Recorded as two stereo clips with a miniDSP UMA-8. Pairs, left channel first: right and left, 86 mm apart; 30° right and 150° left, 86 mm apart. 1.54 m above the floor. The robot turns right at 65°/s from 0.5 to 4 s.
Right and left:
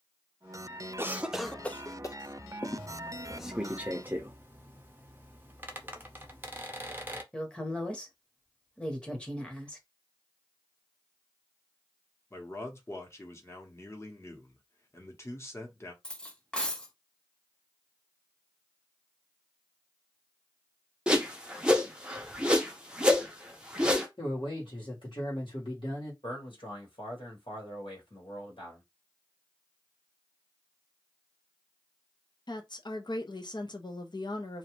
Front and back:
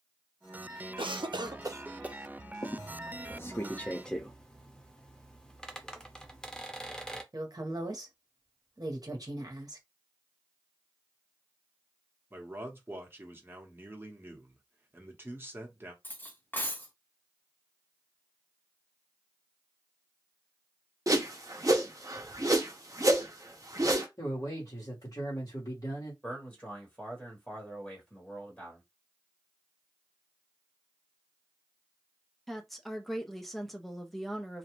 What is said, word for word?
Squeaky chair too. You will come, Lois? Lady Georgina asked. By Rod's watch, it was now nearly noon, and the two sat down. There were wagers that the Germans would be done and Burton was drawing farther and farther away from the world about him. Cats are greatly sensible of the honor of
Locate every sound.
1.0 s a cough: 150° left, 0.5 m; by 2.2 s 130° right, 0.5 m
2.6 s a squeak: 45° right, 0.6 m; by 7.2 s 45° left, 0.6 m
7.3 s a woman speaking: 170° right, 0.9 m
12.3 s a man speaking: 145° right, 0.9 m
16.0 s cutlery clinking: 25° right, 0.6 m
21.1 s a whoosh: 165° left, 0.6 m
24.2 s a man speaking: 75° right, 1.3 m
26.2 s a man speaking: 100° right, 1.3 m
32.5 s a woman speaking: 120° right, 0.6 m